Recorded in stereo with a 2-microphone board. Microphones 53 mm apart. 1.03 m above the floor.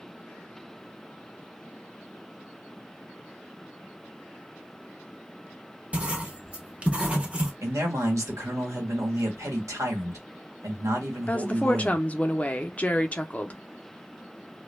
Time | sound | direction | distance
5.9 | writing | 25° right (ahead or behind) | 0.7 m
7.6 | a man speaking | 80° right | 1.1 m
11.3 | a woman speaking | 25° left (ahead or behind) | 0.5 m